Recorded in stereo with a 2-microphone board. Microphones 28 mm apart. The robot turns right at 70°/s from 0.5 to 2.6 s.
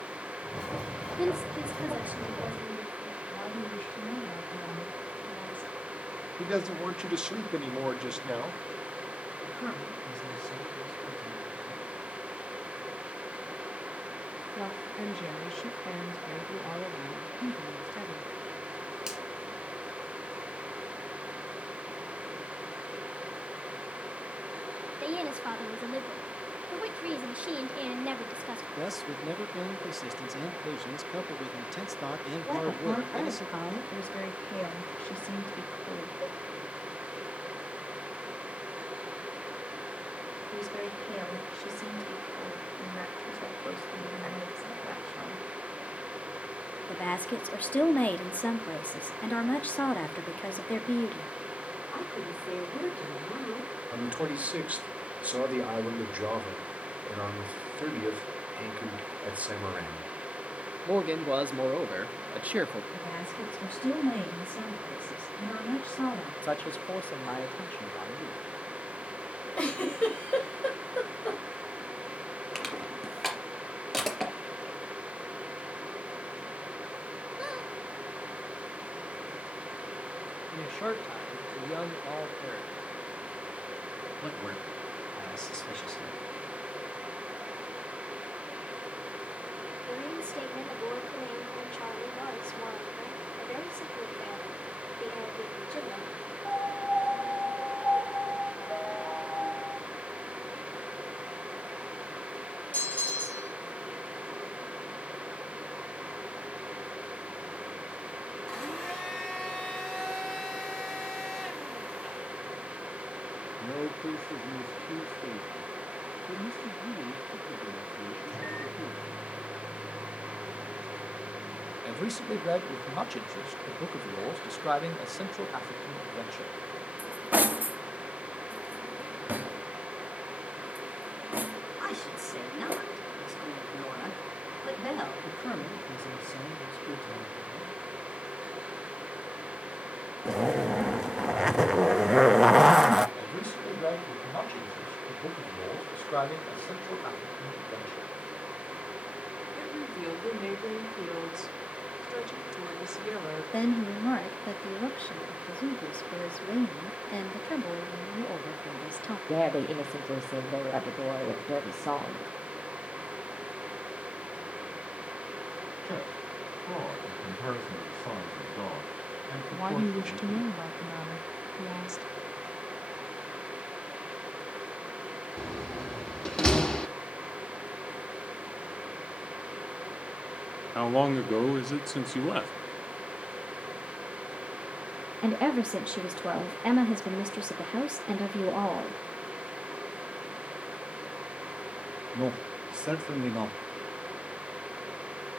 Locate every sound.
1.2 s a woman speaking: 170° right, 2 m; by 3.1 s 75° right, 2 m
3.3 s a woman speaking: 60° left (ahead or behind), 5.5 m
6.4 s a man speaking: 30° right (ahead or behind), 1.5 m
9.4 s a man speaking: 40° left (ahead or behind), 7.5 m
14.6 s a woman speaking: 25° left (ahead or behind), 1.0 m
19.1 s a finger snap: 20° right (ahead or behind), 3.5 m
25.0 s a woman speaking: 45° right (ahead or behind), 1.0 m
28.8 s a man speaking: 5° right (ahead or behind), 0.7 m
32.5 s a woman speaking: 15° right (ahead or behind), 2.5 m
33.9 s a woman speaking: 50° left (ahead or behind), 1.5 m
36.2 s a cowbell: 30° left (ahead or behind), 4 m
40.5 s a woman speaking: 15° left (ahead or behind), 4 m
46.9 s a woman speaking: 60° left (ahead or behind), 1.1 m
51.9 s a woman speaking: 55° left (ahead or behind), 6.5 m
53.9 s a man speaking: 55° right (ahead or behind), 1.9 m
60.9 s a man speaking: 50° right (ahead or behind), 0.6 m
62.9 s a woman speaking: 60° left (ahead or behind), 6 m
66.4 s a man speaking: 50° left (ahead or behind), 0.8 m
69.6 s a giggle: 45° left (ahead or behind), 4 m
72.5 s crushing: 10° left (ahead or behind), 3 m
77.4 s a squeak: 30° right (ahead or behind), 0.9 m
80.5 s a man speaking: 25° left (ahead or behind), 0.8 m
84.2 s a man speaking: 30° left (ahead or behind), 6.5 m
89.9 s a woman speaking: 40° left (ahead or behind), 2 m
96.5 s a piano: 40° left (ahead or behind), 4 m
102.7 s a bell: 55° left (ahead or behind), 6.5 m
108.5 s a blender: 25° left (ahead or behind), 6.5 m
113.6 s a man speaking: 45° left (ahead or behind), 0.8 m
118.3 s a microwave: 30° left (ahead or behind), 7.5 m
121.8 s a man speaking: centre (ahead or behind), 1.1 m
127.0 s cutlery clinking: 70° right (ahead or behind), 0.7 m
131.8 s a woman speaking: 5° right (ahead or behind), 6.5 m
135.2 s a man speaking: 55° left (ahead or behind), 1.8 m
140.2 s a zipper: 15° right (ahead or behind), 0.7 m
143.2 s a man speaking: 65° left (ahead or behind), 4.5 m
149.6 s a woman speaking: 25° right (ahead or behind), 1.9 m
153.5 s a woman speaking: 50° left (ahead or behind), 1.0 m
159.3 s a woman speaking: 15° left (ahead or behind), 0.7 m
165.8 s a man speaking: 50° left (ahead or behind), 5.5 m
169.5 s a woman speaking: 20° right (ahead or behind), 0.6 m
175.4 s a door slam: 30° left (ahead or behind), 1.3 m
180.8 s a man speaking: 15° left (ahead or behind), 0.7 m
185.2 s a woman speaking: 40° right (ahead or behind), 0.8 m
192.1 s a man speaking: 35° right (ahead or behind), 1.2 m